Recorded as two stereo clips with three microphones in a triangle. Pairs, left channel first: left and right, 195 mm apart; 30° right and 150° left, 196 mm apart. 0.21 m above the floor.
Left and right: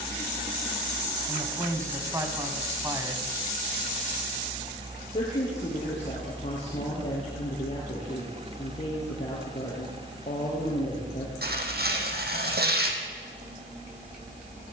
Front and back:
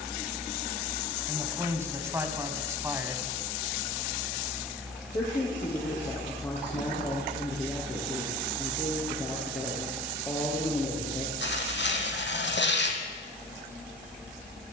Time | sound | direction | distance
1.3 | a man speaking | 145° right | 1.8 m
5.1 | a woman speaking | 35° left | 4.5 m
11.4 | tearing paper | 55° right | 2.5 m